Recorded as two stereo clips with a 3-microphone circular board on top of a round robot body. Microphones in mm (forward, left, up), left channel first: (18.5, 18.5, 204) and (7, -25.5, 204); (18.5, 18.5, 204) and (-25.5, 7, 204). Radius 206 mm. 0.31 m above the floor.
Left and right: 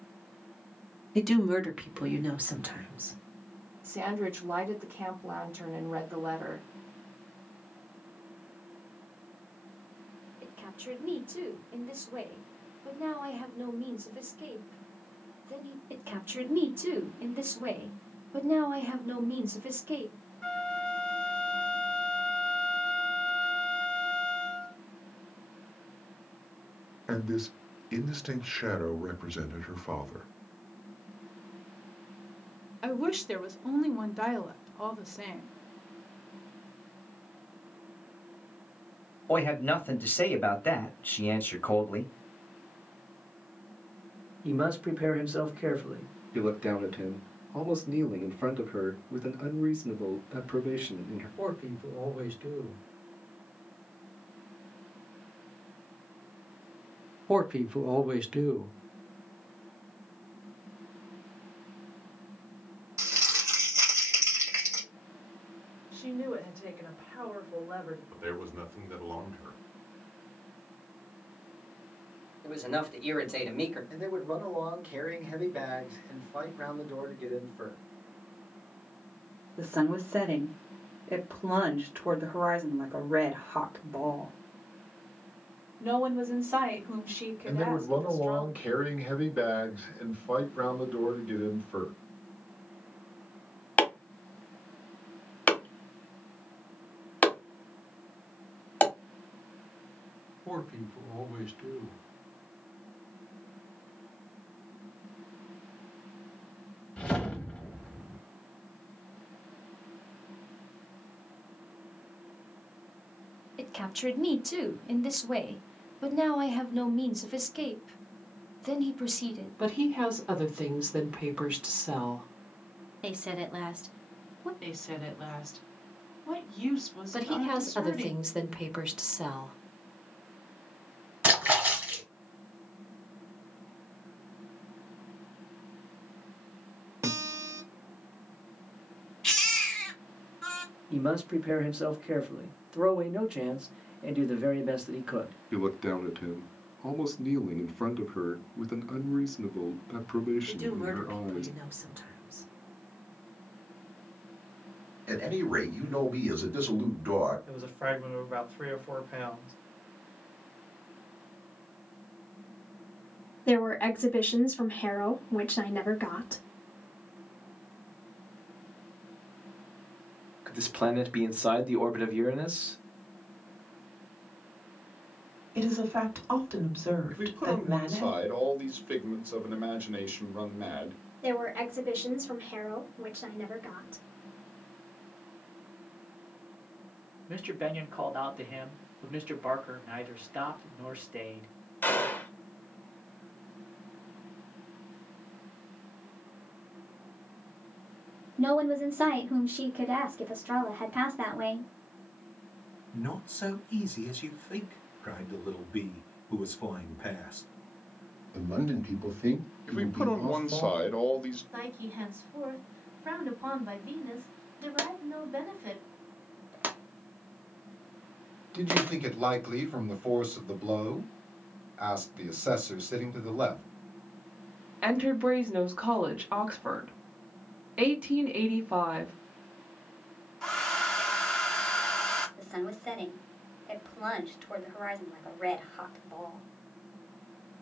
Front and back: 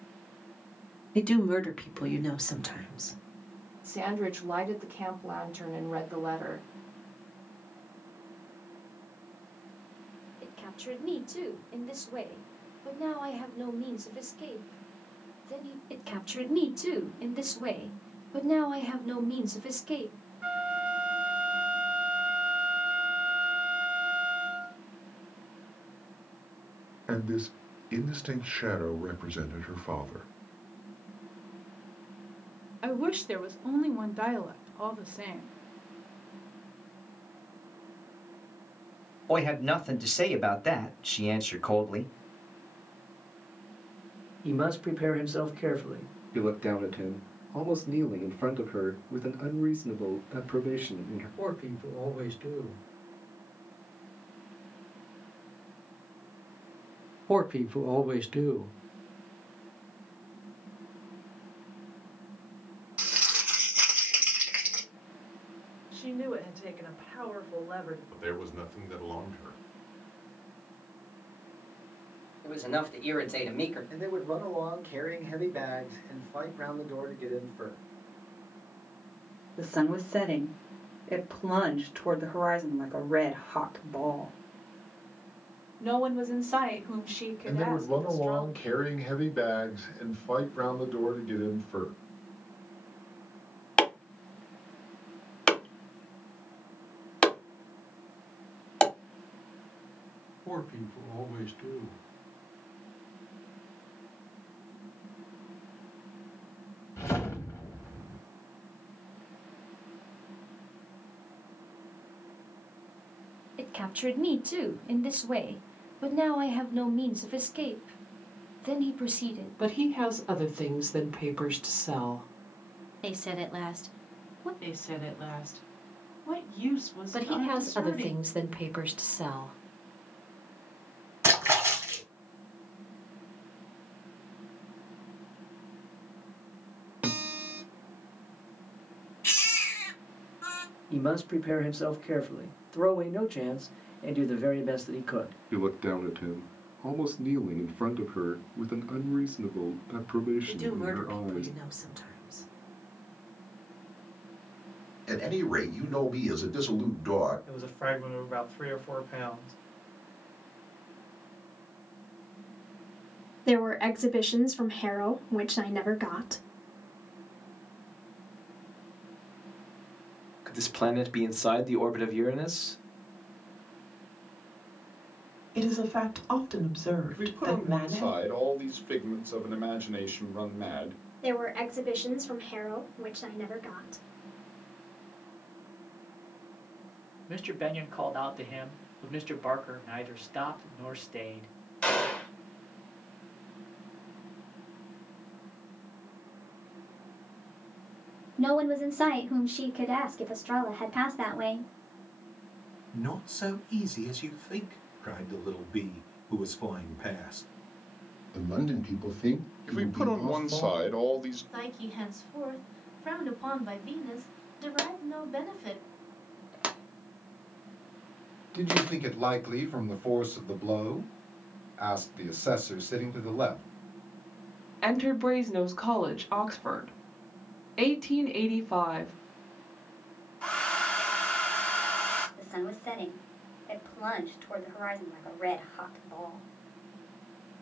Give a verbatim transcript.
They do murder people, you know, sometimes. Sandridge lighted the camp lantern and read the letter. It captured me, too, in this way, but now I have no means of escape. Then he, it captured me, too, in this way, but now I have no means of escape. And this indistinct shadow represented her father. I wish there was only one dialect, all the same. I have nothing to say about that, she answered coldly. He must prepare himself carefully. He looked down at him, almost kneeling in front of her with an unreasonable approbation in her. Poor people always do. Poor people always do. She knew it had taken a powerful lever. But there was nothing that alarmed her. It was enough to irritate a meeker. And they would run along carrying heavy bags and fight round the door to get in first. The sun was setting. It plunged toward the horizon like a red-hot ball. No one was in sight whom she could ask. And they would run along carrying heavy bags and fight round the door to get in first. Poor people always do. It captured me, too, in this way, but now I have no means of escape. Then he proceeded. But he has other things than papers to sell. They said at last. What? They said at last. What use was But he has other things than papers to sell. He must prepare himself carefully, throw away no chance, and do the very best that he could. He looked down at him, almost kneeling in front of her with an unreasonable approbation in her eyes. You know, sometimes. At any rate, you know me as a dissolute dog. It was a fragment of about three or four pounds. There were exhibitions from Harrow, which I never got. Could this planet be inside the orbit of Uranus? It is a fact often observed we put that man inside all these figments of an imagination run mad. There were exhibitions from Harrow, which I never got. Mister Benyon called out to him, but Mister Barker neither stopped nor stayed. No one was in sight whom she could ask if Estrella had passed that way. Not so easy as you think, cried the little bee who was flying past. The London people think... If we put on one side all these... Psyche henceforth, frowned upon by Venus, derived no benefit. Did you think it likely from the force of the blow? Asked the assessor sitting to the left. Entered Brasenose College, Oxford. eighteen eighty-five. The sun was setting. It plunged toward the horizon like a red-hot ball.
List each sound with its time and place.
1.1 s a woman speaking: straight ahead, 1.0 m; by 3.2 s 70° right, 1.6 m
3.8 s a woman speaking: 120° right, 1.1 m
10.4 s a woman speaking: 90° right, 1.8 m
15.9 s a woman speaking: 90° right, 1.4 m
20.4 s a flute: 140° left, 0.6 m
27.1 s a man speaking: 175° right, 0.9 m
32.8 s a woman speaking: straight behind, 0.9 m
39.3 s a man speaking: 80° left, 1.1 m
44.4 s a man speaking: 115° right, 1.3 m
46.3 s a man speaking: 135° right, 2.0 m
51.4 s a man speaking: 100° right, 1.9 m
57.3 s a man speaking: 145° right, 0.9 m
63.0 s crumpling: 105° right, 0.6 m
65.9 s a woman speaking: 100° right, 2.0 m
68.1 s a man speaking: 85° right, 1.7 m
72.4 s a man speaking: 30° right, 1.8 m
73.9 s a man speaking: 145° right, 1.6 m
79.6 s a woman speaking: 110° right, 1.5 m
85.8 s a woman speaking: 100° right, 1.9 m
87.5 s a man speaking: 65° right, 1.9 m
93.8 s chopping: 60° left, 1.4 m
100.5 s a man speaking: 35° right, 1.7 m
107.0 s a whoosh: 5° left, 0.9 m
113.6 s a woman speaking: 170° left, 1.0 m
119.6 s a woman speaking: 130° right, 1.2 m
123.0 s a woman speaking: 130° right, 0.9 m
124.6 s a woman speaking: 10° right, 1.6 m
127.1 s a woman speaking: 155° right, 1.0 m
131.2 s a splash: 150° right, 1.3 m
137.0 s a guitar: 110° right, 0.5 m
139.2 s a baby crying: 5° right, 1.4 m
140.9 s a man speaking: 50° right, 1.1 m
145.5 s a man speaking: 165° left, 1.1 m
150.5 s a woman speaking: 95° right, 1.9 m
155.1 s a man speaking: 75° right, 1.8 m
157.5 s a man speaking: 45° right, 1.4 m
163.5 s a woman speaking: 105° left, 1.1 m
170.5 s a man speaking: 90° right, 1.1 m
175.6 s a woman speaking: 95° right, 2 m
177.1 s a man speaking: 140° right, 1.3 m
181.2 s a woman speaking: 105° right, 1.9 m
187.3 s a man speaking: 95° right, 1.5 m
191.8 s a gunshot: 65° left, 1.0 m
198.4 s a woman speaking: 110° right, 1.0 m
202.9 s a man speaking: 60° left, 1.6 m
208.3 s a man speaking: 95° right, 1.8 m
209.7 s a man speaking: 100° left, 0.9 m
211.5 s a woman speaking: 75° right, 1.7 m
214.8 s a drawer: 120° right, 0.8 m
218.5 s a man speaking: 140° right, 1.7 m
224.8 s a woman speaking: 70° right, 1.2 m
230.4 s a hair dryer: 15° left, 1.0 m
232.4 s a woman speaking: 20° right, 1.6 m